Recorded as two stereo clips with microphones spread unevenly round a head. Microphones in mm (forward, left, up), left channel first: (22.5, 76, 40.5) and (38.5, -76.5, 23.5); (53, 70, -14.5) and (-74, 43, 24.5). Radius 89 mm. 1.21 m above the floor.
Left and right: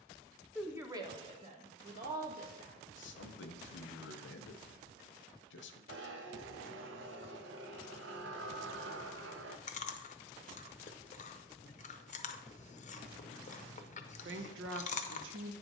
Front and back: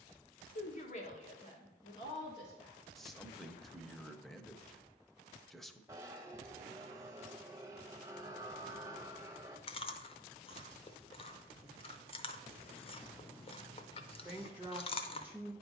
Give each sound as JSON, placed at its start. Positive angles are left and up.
{"t": 0.6, "sound": "a woman speaking", "azimuth_deg": 0, "distance_m": 1.1}
{"t": 3.0, "sound": "a man speaking", "azimuth_deg": 95, "distance_m": 0.8}
{"t": 5.9, "sound": "a zipper", "azimuth_deg": -110, "distance_m": 0.6}
{"t": 9.7, "sound": "chewing", "azimuth_deg": 50, "distance_m": 0.7}
{"t": 14.2, "sound": "a woman speaking", "azimuth_deg": -90, "distance_m": 0.8}